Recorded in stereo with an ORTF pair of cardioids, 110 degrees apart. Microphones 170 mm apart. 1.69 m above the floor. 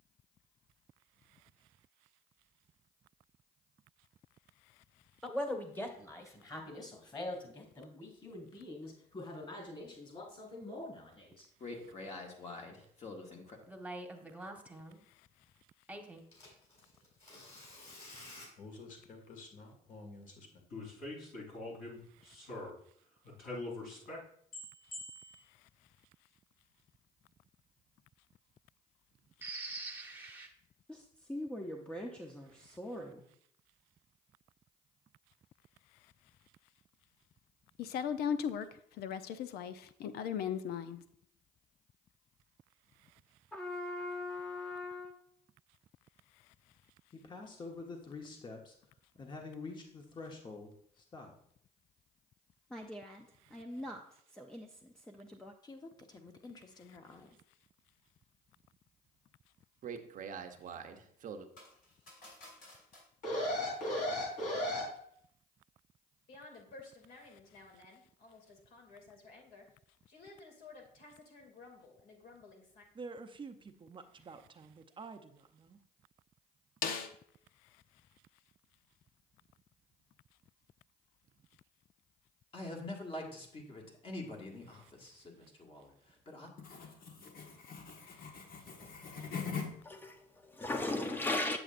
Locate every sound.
5.2 s a man speaking: straight ahead, 1.3 m; by 11.5 s 35° left, 6.5 m
11.6 s a man speaking: 40° left, 1.9 m
13.7 s a woman speaking: 10° right, 1.3 m
16.3 s tearing paper: 40° left, 5 m
18.6 s a man speaking: 50° left, 2 m
20.7 s a man speaking: 60° left, 4.5 m
24.5 s a bell: 55° left, 1.8 m
29.4 s a bird: 10° right, 1.0 m
30.9 s a woman speaking: 5° left, 0.8 m
37.8 s a woman speaking: 70° left, 0.6 m
43.5 s a trumpet: 5° left, 1.0 m
47.1 s a man speaking: 30° left, 1.1 m
52.7 s a woman speaking: 5° left, 0.6 m
55.6 s a woman speaking: 25° left, 1.1 m
59.8 s a man speaking: 55° right, 0.9 m
61.6 s a dropped coin: 65° left, 4.5 m
63.2 s an alarm: 50° left, 3.5 m
66.3 s a woman speaking: 60° left, 2.5 m
73.0 s a woman speaking: 30° right, 0.7 m
76.8 s a snare drum: 60° left, 0.8 m
82.5 s a man speaking: 35° left, 1.9 m
86.6 s writing: 60° left, 1.5 m
88.7 s a toilet flushing: 10° left, 0.6 m